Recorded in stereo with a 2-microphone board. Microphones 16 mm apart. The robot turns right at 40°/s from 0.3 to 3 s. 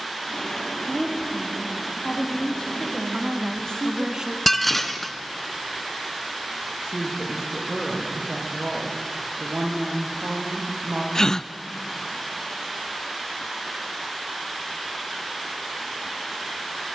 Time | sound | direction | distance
0.9 | a woman speaking | 30° right | 4.5 m
3.1 | a woman speaking | 30° right (ahead or behind) | 1.4 m
4.5 | dishes clattering | 15° left (ahead or behind) | 1.4 m
6.7 | a woman speaking | 55° right (ahead or behind) | 5.5 m
11.2 | a gasp | 40° left (ahead or behind) | 0.6 m